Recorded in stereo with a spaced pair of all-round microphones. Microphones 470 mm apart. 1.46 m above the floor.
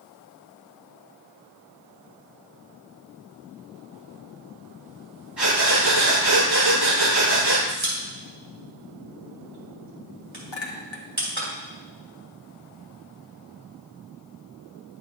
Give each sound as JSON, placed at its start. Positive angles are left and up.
{"t": 5.4, "sound": "breathing", "side_deg": -55, "distance_m": 4.5}
{"t": 7.7, "sound": "a pop", "side_deg": -75, "distance_m": 2.5}
{"t": 10.5, "sound": "a clink", "side_deg": 65, "distance_m": 1.1}